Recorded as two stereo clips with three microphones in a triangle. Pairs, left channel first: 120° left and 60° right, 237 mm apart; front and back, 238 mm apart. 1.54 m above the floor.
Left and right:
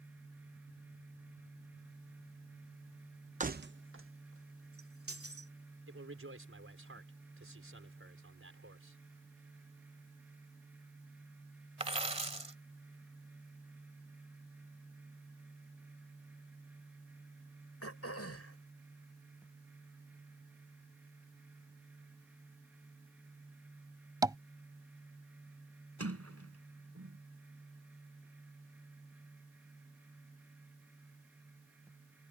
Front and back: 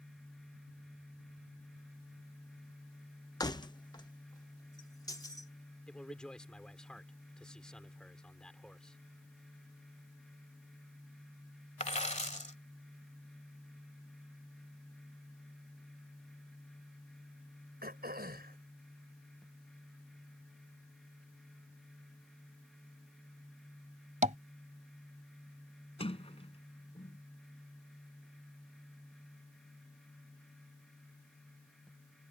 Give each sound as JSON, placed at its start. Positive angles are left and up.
{"t": 3.4, "sound": "keys jangling", "azimuth_deg": -60}
{"t": 5.9, "sound": "a man speaking", "azimuth_deg": -85}
{"t": 11.8, "sound": "a dropped coin", "azimuth_deg": -25}
{"t": 17.8, "sound": "throat clearing", "azimuth_deg": 130}
{"t": 24.2, "sound": "tapping", "azimuth_deg": -130}
{"t": 26.0, "sound": "a sliding door", "azimuth_deg": -65}